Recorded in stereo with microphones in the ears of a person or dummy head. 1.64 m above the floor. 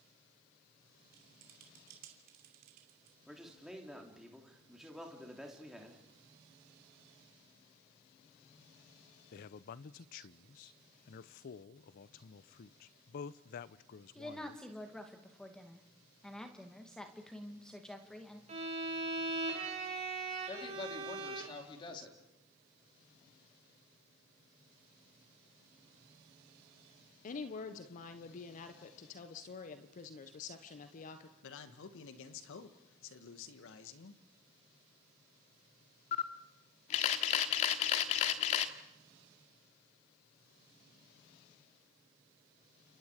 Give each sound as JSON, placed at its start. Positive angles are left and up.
{"t": 1.1, "sound": "typing on a keyboard", "side_deg": -50, "distance_m": 2.5}
{"t": 3.3, "sound": "a man speaking", "side_deg": -5, "distance_m": 3.0}
{"t": 9.3, "sound": "a man speaking", "side_deg": 45, "distance_m": 0.8}
{"t": 14.2, "sound": "a woman speaking", "side_deg": 5, "distance_m": 2.5}
{"t": 18.5, "sound": "a violin", "side_deg": -35, "distance_m": 3.5}
{"t": 20.5, "sound": "a woman speaking", "side_deg": 30, "distance_m": 4.5}
{"t": 27.2, "sound": "a woman speaking", "side_deg": 50, "distance_m": 1.2}
{"t": 31.4, "sound": "a man speaking", "side_deg": 80, "distance_m": 2.0}
{"t": 36.1, "sound": "a camera shutter", "side_deg": 40, "distance_m": 1.4}